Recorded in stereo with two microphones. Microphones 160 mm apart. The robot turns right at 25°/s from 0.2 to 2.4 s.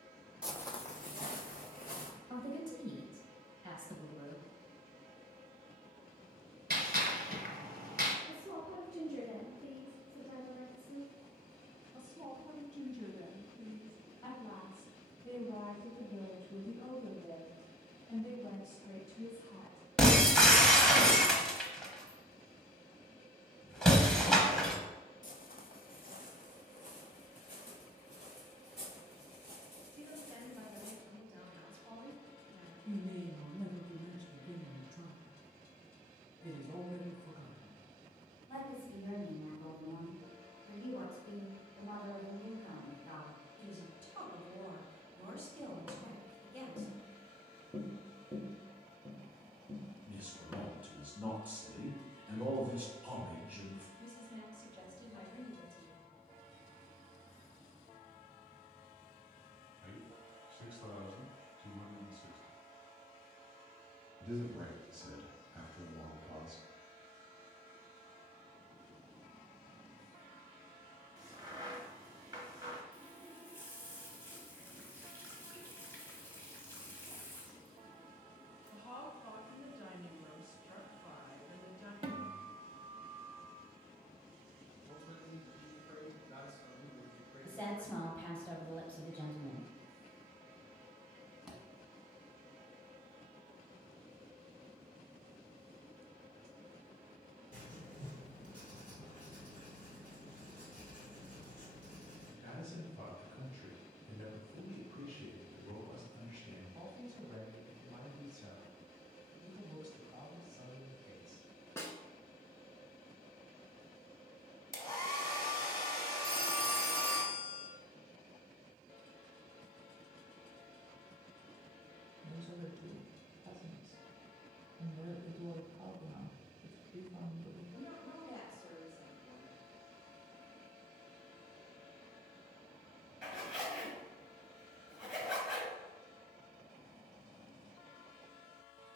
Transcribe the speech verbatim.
Are they good to eat? Asked the Bluebird. A small pot of ginger then, please, said Diana nervously. A small pot of ginger then, please. At last, they arrived at the village where the ogre lived, and they went straight to his hut. See those standing by the lake looking down house falling? Your name will never be mentioned again in the trumpet. It is already forgotten. Let this be your name, Apple Moon, for you are to be the mother of a newcomer god who is in tug of war, your skill and strength against him. Mister Rot is not silly, and all this homage and... Missus Mann suggested I bring it to you. Eight, six thousand, two hundred and sixty. It isn't right, he said, after a long pause. The hall clock in the dining room struck five, and the dining room. A sad smile passed over the lips of the gentleman. As in far the country, they never fully appreciated the role as understand all things are ready if you want to be so. Even looks the problem sun in the face. Those are the two cousins. And they're at the door of Calgon. It's pretty fun, but we don't know that, sir.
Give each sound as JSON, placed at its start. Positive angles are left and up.
{"t": 0.4, "sound": "footsteps", "side_deg": -5, "distance_m": 0.6}
{"t": 2.3, "sound": "a woman speaking", "side_deg": -30, "distance_m": 1.1}
{"t": 6.7, "sound": "a gunshot", "side_deg": -70, "distance_m": 0.8}
{"t": 8.3, "sound": "a woman speaking", "side_deg": 25, "distance_m": 2.0}
{"t": 11.9, "sound": "a woman speaking", "side_deg": -35, "distance_m": 1.2}
{"t": 14.2, "sound": "a woman speaking", "side_deg": 20, "distance_m": 1.4}
{"t": 20.0, "sound": "breaking glass", "side_deg": 5, "distance_m": 0.7}
{"t": 25.2, "sound": "footsteps", "side_deg": 60, "distance_m": 0.5}
{"t": 29.9, "sound": "a woman speaking", "side_deg": -15, "distance_m": 1.4}
{"t": 32.9, "sound": "a man speaking", "side_deg": -25, "distance_m": 1.0}
{"t": 38.5, "sound": "a woman speaking", "side_deg": 35, "distance_m": 1.5}
{"t": 43.6, "sound": "a woman speaking", "side_deg": 10, "distance_m": 1.3}
{"t": 45.9, "sound": "tapping", "side_deg": -10, "distance_m": 0.7}
{"t": 50.1, "sound": "a man speaking", "side_deg": -10, "distance_m": 1.3}
{"t": 54.0, "sound": "a woman speaking", "side_deg": 30, "distance_m": 1.3}
{"t": 59.8, "sound": "a man speaking", "side_deg": -10, "distance_m": 1.9}
{"t": 64.2, "sound": "a man speaking", "side_deg": -5, "distance_m": 1.2}
{"t": 71.2, "sound": "a crack", "side_deg": -25, "distance_m": 1.0}
{"t": 72.9, "sound": "a running tap", "side_deg": 15, "distance_m": 1.0}
{"t": 78.7, "sound": "a woman speaking", "side_deg": 20, "distance_m": 2.0}
{"t": 82.0, "sound": "a guitar", "side_deg": -35, "distance_m": 0.5}
{"t": 84.9, "sound": "a man speaking", "side_deg": 25, "distance_m": 1.5}
{"t": 87.4, "sound": "a woman speaking", "side_deg": 10, "distance_m": 1.3}
{"t": 91.5, "sound": "a thud", "side_deg": -5, "distance_m": 0.9}
{"t": 97.5, "sound": "writing", "side_deg": 55, "distance_m": 1.9}
{"t": 102.4, "sound": "a man speaking", "side_deg": 35, "distance_m": 1.7}
{"t": 106.8, "sound": "a man speaking", "side_deg": -25, "distance_m": 1.9}
{"t": 111.8, "sound": "a snare drum", "side_deg": 15, "distance_m": 0.6}
{"t": 114.7, "sound": "a hair dryer", "side_deg": 20, "distance_m": 0.7}
{"t": 116.2, "sound": "a phone ringing", "side_deg": -45, "distance_m": 1.3}
{"t": 122.2, "sound": "a woman speaking", "side_deg": -20, "distance_m": 1.0}
{"t": 127.7, "sound": "a woman speaking", "side_deg": 25, "distance_m": 1.1}
{"t": 133.2, "sound": "a zipper", "side_deg": -5, "distance_m": 1.4}